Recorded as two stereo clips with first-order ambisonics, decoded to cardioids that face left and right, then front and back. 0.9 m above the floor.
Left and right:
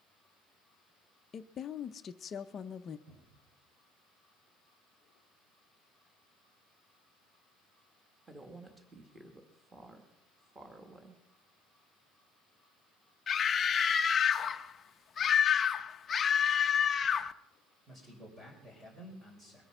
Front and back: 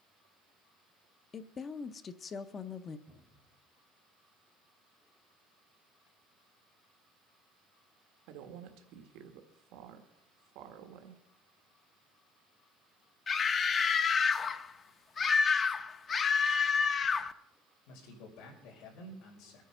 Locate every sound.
1.3 s a woman speaking: 50° left, 0.6 m
3.1 s a cupboard door: 85° right, 7 m
8.3 s a woman speaking: 165° right, 1.6 m
13.3 s a scream: 45° left, 0.7 m
17.9 s a man speaking: 15° right, 5 m